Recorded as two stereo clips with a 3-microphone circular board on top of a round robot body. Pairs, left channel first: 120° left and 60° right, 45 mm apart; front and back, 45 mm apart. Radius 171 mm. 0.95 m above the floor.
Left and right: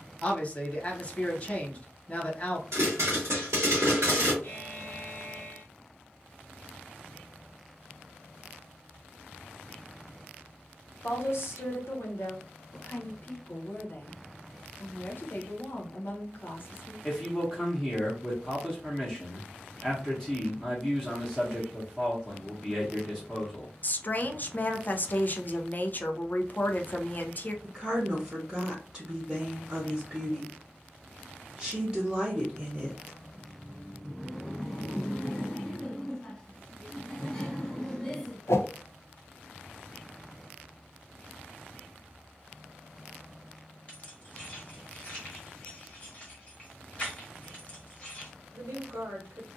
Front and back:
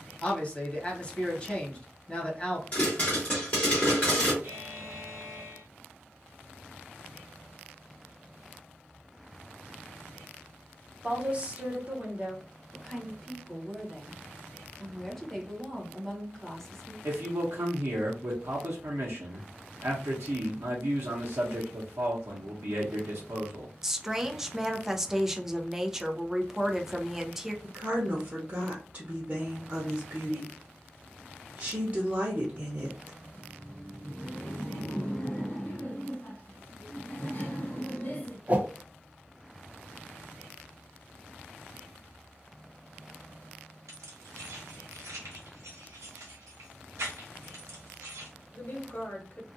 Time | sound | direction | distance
0.2 | a man speaking | 60° left | 1.4 m
2.7 | a pop | 55° right | 0.7 m
4.4 | a buzzer | 160° left | 1.1 m
11.0 | a woman speaking | 120° left | 1.2 m
12.7 | a woman speaking | 85° left | 1.1 m
17.0 | a man speaking | 155° right | 0.8 m
23.8 | a woman speaking | 105° left | 0.8 m
27.6 | a woman speaking | 130° right | 0.9 m
33.2 | laughter | 50° left | 1.5 m
38.5 | a whoosh | 125° left | 0.5 m
43.9 | keys jangling | 175° right | 1.0 m
48.5 | a woman speaking | 50° right | 1.0 m